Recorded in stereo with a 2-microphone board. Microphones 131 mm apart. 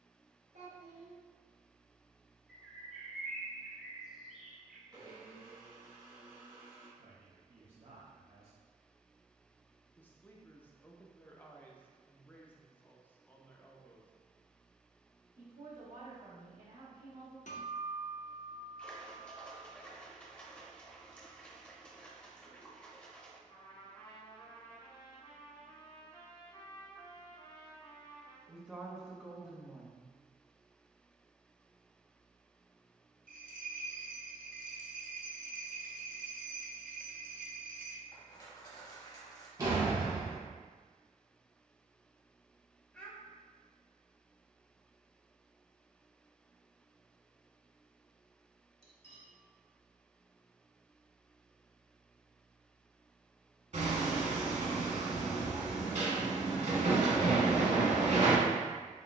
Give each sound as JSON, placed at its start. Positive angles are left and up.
{"t": 0.5, "sound": "a child speaking", "side_deg": -70, "distance_m": 1.1}
{"t": 2.5, "sound": "a bird", "side_deg": 0, "distance_m": 0.7}
{"t": 4.9, "sound": "a blender", "side_deg": -30, "distance_m": 1.0}
{"t": 7.0, "sound": "a man speaking", "side_deg": -50, "distance_m": 0.7}
{"t": 10.0, "sound": "a woman speaking", "side_deg": 10, "distance_m": 0.5}
{"t": 15.4, "sound": "a woman speaking", "side_deg": -70, "distance_m": 1.3}
{"t": 17.5, "sound": "a guitar", "side_deg": 60, "distance_m": 0.7}
{"t": 18.8, "sound": "a splash", "side_deg": 10, "distance_m": 0.6}
{"t": 23.5, "sound": "a trumpet", "side_deg": 25, "distance_m": 0.7}
{"t": 28.5, "sound": "a woman speaking", "side_deg": -5, "distance_m": 0.9}
{"t": 33.3, "sound": "a bell", "side_deg": -80, "distance_m": 0.5}
{"t": 38.1, "sound": "crushing", "side_deg": 25, "distance_m": 0.7}
{"t": 39.6, "sound": "a door slam", "side_deg": -25, "distance_m": 1.2}
{"t": 42.9, "sound": "a child speaking", "side_deg": 5, "distance_m": 1.0}
{"t": 48.8, "sound": "cutlery clinking", "side_deg": -45, "distance_m": 0.9}
{"t": 53.7, "sound": "hammering", "side_deg": -60, "distance_m": 1.2}